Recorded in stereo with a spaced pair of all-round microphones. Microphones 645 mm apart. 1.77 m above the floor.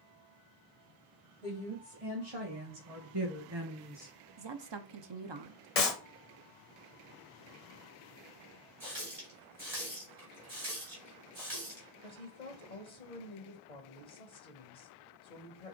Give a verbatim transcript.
The Utes and Cheyennes are bitter enemies. Zeb's stump continued on. But he felt also a need of bodily sustenance, so he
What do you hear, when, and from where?
1.4 s a woman speaking: 70° right (ahead or behind), 4 m; by 4.2 s 20° left (ahead or behind), 0.7 m
4.4 s a woman speaking: 45° right (ahead or behind), 0.6 m
5.8 s a clap: 65° left (ahead or behind), 0.9 m
8.8 s a running tap: 65° right (ahead or behind), 2.5 m
12.0 s a woman speaking: 85° left, 1.3 m